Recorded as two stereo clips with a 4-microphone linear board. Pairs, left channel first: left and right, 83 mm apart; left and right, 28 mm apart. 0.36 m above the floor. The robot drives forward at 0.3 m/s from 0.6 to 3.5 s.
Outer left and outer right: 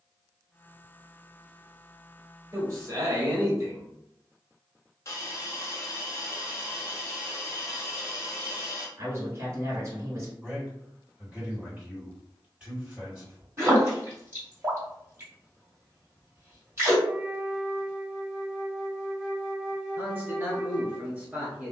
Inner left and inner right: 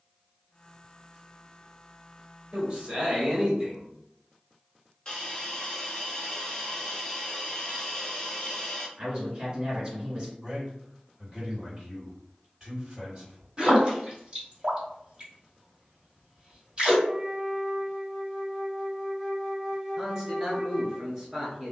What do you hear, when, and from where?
2.5 s a man speaking: 35° right (ahead or behind), 1.3 m; by 3.9 s 30° right (ahead or behind), 1.4 m
5.0 s a hiss: 35° left (ahead or behind), 0.7 m
9.0 s a man speaking: 30° right (ahead or behind), 1.7 m
10.4 s a man speaking: 10° right (ahead or behind), 1.9 m
13.6 s a splash: 25° right (ahead or behind), 2.0 m
17.0 s a flute: 10° right (ahead or behind), 0.6 m
20.0 s a man speaking: 15° right (ahead or behind), 1.1 m